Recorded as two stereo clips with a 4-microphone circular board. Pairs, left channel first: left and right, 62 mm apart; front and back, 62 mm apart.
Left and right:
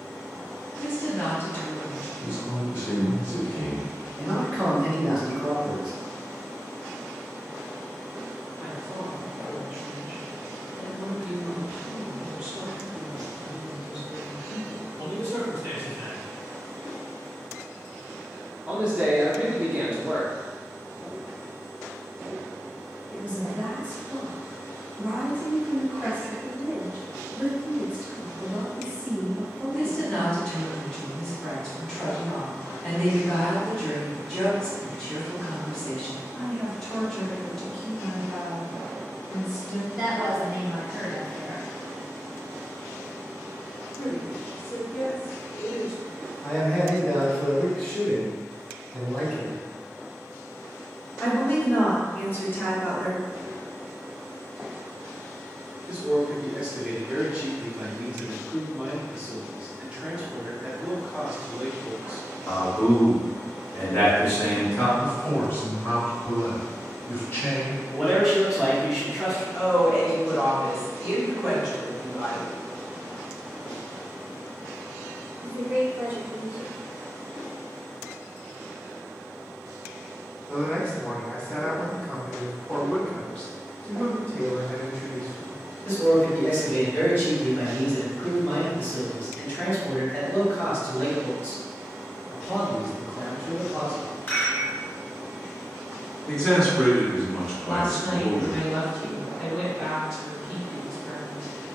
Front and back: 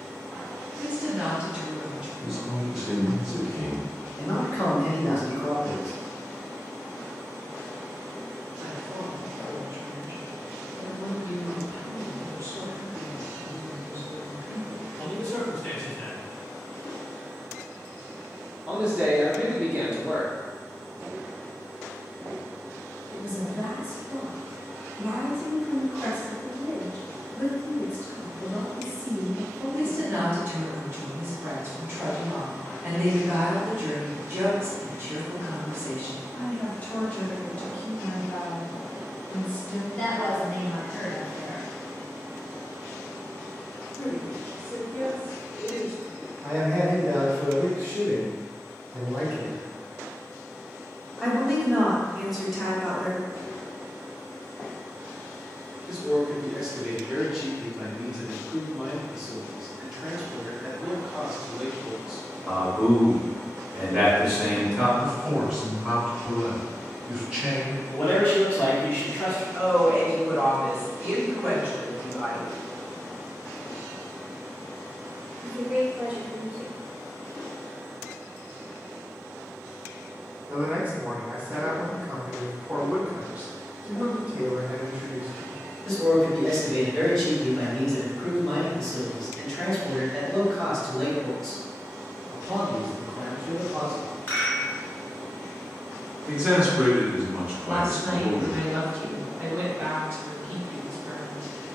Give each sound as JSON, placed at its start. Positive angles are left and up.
{"t": 0.8, "sound": "a woman speaking", "azimuth_deg": 120, "distance_m": 0.9}
{"t": 2.2, "sound": "a man speaking", "azimuth_deg": 100, "distance_m": 1.7}
{"t": 4.2, "sound": "a man speaking", "azimuth_deg": -15, "distance_m": 1.5}
{"t": 8.6, "sound": "a woman speaking", "azimuth_deg": -165, "distance_m": 1.0}
{"t": 15.0, "sound": "a man speaking", "azimuth_deg": -65, "distance_m": 1.7}
{"t": 18.7, "sound": "a man speaking", "azimuth_deg": -130, "distance_m": 0.8}
{"t": 23.1, "sound": "a woman speaking", "azimuth_deg": -35, "distance_m": 1.5}
{"t": 29.7, "sound": "a woman speaking", "azimuth_deg": 165, "distance_m": 1.0}
{"t": 36.4, "sound": "a woman speaking", "azimuth_deg": 15, "distance_m": 0.9}
{"t": 39.9, "sound": "a woman speaking", "azimuth_deg": -35, "distance_m": 0.9}
{"t": 44.0, "sound": "a woman speaking", "azimuth_deg": 45, "distance_m": 0.9}
{"t": 46.4, "sound": "a man speaking", "azimuth_deg": 165, "distance_m": 1.6}
{"t": 51.2, "sound": "a woman speaking", "azimuth_deg": 95, "distance_m": 1.0}
{"t": 55.9, "sound": "a man speaking", "azimuth_deg": -115, "distance_m": 0.7}
{"t": 62.5, "sound": "a man speaking", "azimuth_deg": 110, "distance_m": 1.3}
{"t": 65.0, "sound": "a man speaking", "azimuth_deg": 120, "distance_m": 1.6}
{"t": 67.9, "sound": "a man speaking", "azimuth_deg": -5, "distance_m": 0.7}
{"t": 69.5, "sound": "a woman speaking", "azimuth_deg": -170, "distance_m": 1.4}
{"t": 75.4, "sound": "a woman speaking", "azimuth_deg": -120, "distance_m": 0.8}
{"t": 80.5, "sound": "a man speaking", "azimuth_deg": 145, "distance_m": 0.7}
{"t": 85.8, "sound": "a man speaking", "azimuth_deg": 80, "distance_m": 1.3}
{"t": 92.3, "sound": "a man speaking", "azimuth_deg": 140, "distance_m": 1.1}
{"t": 94.3, "sound": "a rattle", "azimuth_deg": 45, "distance_m": 1.1}
{"t": 96.3, "sound": "a man speaking", "azimuth_deg": 160, "distance_m": 1.1}
{"t": 97.7, "sound": "a woman speaking", "azimuth_deg": 160, "distance_m": 0.7}